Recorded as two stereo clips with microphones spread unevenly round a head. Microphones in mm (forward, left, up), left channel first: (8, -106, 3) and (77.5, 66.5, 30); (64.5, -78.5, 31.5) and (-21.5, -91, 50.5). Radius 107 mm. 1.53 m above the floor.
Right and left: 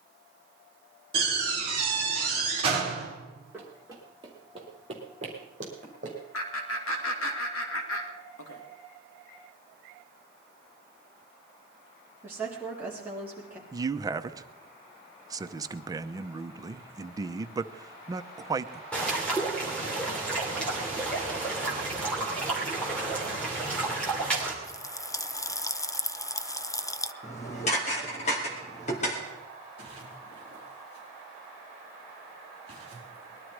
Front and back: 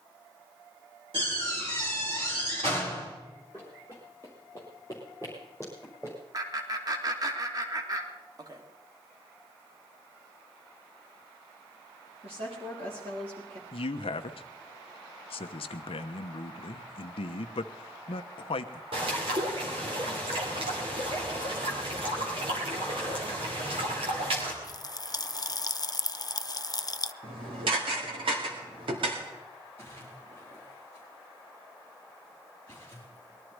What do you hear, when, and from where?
1.1 s a door slam: 135° left, 3.5 m
3.5 s running footsteps: 140° left, 2 m; by 6.2 s 115° left, 4 m
6.3 s laughter: 130° right, 2.5 m
12.2 s a woman speaking: 150° left, 3.5 m
13.7 s a man speaking: 5° left, 0.8 m
18.9 s a bird: 160° left, 2.5 m
24.6 s a pop: 40° right, 0.5 m
27.2 s dishes clattering: 175° right, 2.5 m
29.8 s a splash: 130° left, 4.5 m